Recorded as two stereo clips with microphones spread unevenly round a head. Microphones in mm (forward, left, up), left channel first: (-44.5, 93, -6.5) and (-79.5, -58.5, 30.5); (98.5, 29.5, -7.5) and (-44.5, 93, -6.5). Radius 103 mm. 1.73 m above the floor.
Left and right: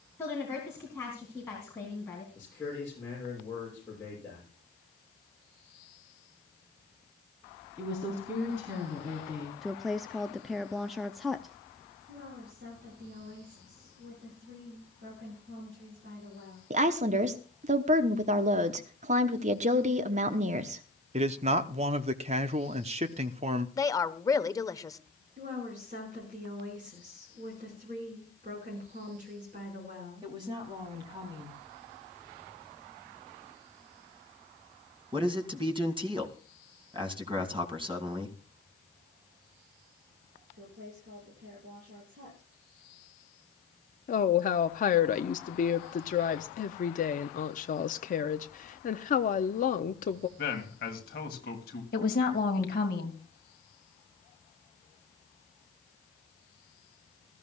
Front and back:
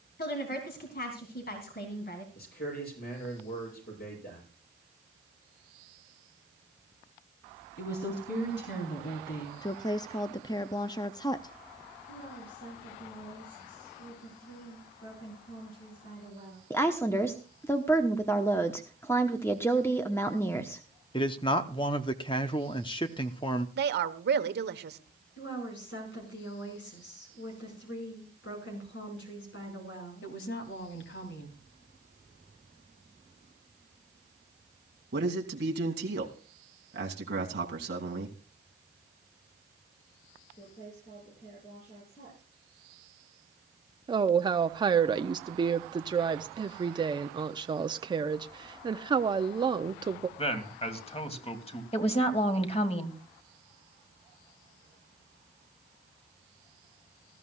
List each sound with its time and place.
0.2 s a woman speaking: straight ahead, 3 m
2.4 s a man speaking: 5° right, 8 m
7.8 s a woman speaking: 25° right, 3.5 m
9.6 s a woman speaking: 45° right, 0.5 m
12.1 s a woman speaking: 55° right, 9.5 m
16.7 s a woman speaking: 100° right, 0.9 m
21.1 s a man speaking: 80° right, 0.7 m
23.8 s a woman speaking: 150° left, 1.1 m
25.4 s a woman speaking: 50° right, 5 m
30.2 s a woman speaking: 35° right, 2.5 m
35.1 s a man speaking: 160° right, 2.5 m
40.5 s a woman speaking: 85° right, 7 m
44.1 s a woman speaking: 105° left, 0.6 m
50.4 s a man speaking: 30° left, 2.0 m
51.9 s a woman speaking: 25° left, 1.9 m